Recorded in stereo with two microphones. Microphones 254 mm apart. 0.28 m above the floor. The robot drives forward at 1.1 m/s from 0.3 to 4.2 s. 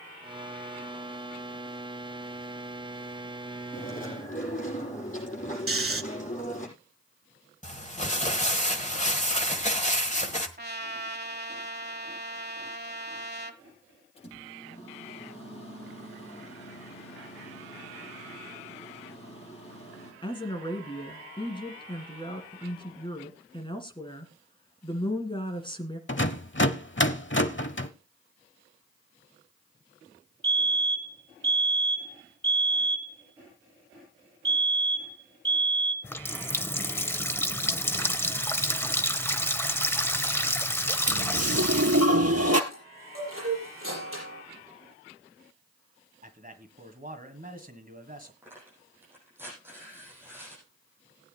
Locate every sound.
3.7 s chewing: 35° left (ahead or behind), 5.5 m; by 6.7 s 30° left (ahead or behind), 6 m
5.7 s snoring: 60° right (ahead or behind), 0.6 m
7.6 s crumpling: 30° left (ahead or behind), 1.4 m
10.6 s a trumpet: 40° right (ahead or behind), 1.0 m
14.2 s a microwave: 25° left (ahead or behind), 7 m
20.2 s a woman speaking: 20° left (ahead or behind), 2.5 m
26.1 s a rattle: 50° left (ahead or behind), 0.7 m
30.4 s a fire alarm: 55° right (ahead or behind), 3 m
36.0 s a running tap: 10° left (ahead or behind), 0.7 m
41.1 s a toilet flushing: 75° right (ahead or behind), 1.1 m
42.7 s a chime: 55° right (ahead or behind), 7 m
46.2 s a man speaking: 35° right (ahead or behind), 1.8 m
48.4 s tearing paper: 10° right (ahead or behind), 6 m